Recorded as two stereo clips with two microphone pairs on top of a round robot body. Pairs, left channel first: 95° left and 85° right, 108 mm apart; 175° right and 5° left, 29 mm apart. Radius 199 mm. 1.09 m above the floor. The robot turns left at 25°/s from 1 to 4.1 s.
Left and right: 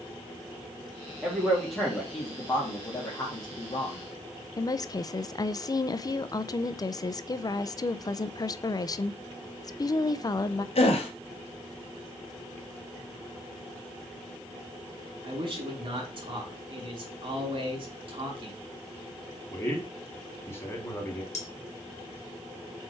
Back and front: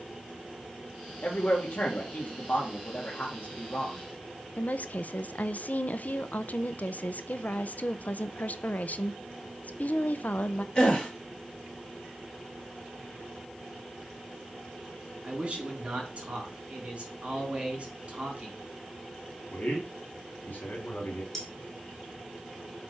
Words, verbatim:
Everywhere we turn, what feeds the bottle of whatever happens to be wrong. In most cases, I have seen a few alternate doses give rise to a pleasant perspiration, speedily followed by... I wish it would not talk. It is always talking. Wait, you said it, we're letting it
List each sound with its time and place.
1.2 s a man speaking: 160° right, 2.0 m; by 4.0 s 130° left, 2.0 m
4.6 s a woman speaking: 150° left, 0.5 m
10.8 s a gasp: 125° left, 1.3 m
15.2 s a man speaking: 45° right, 3.5 m
19.5 s a man speaking: 160° left, 3 m
21.3 s cutlery clinking: 110° left, 1.6 m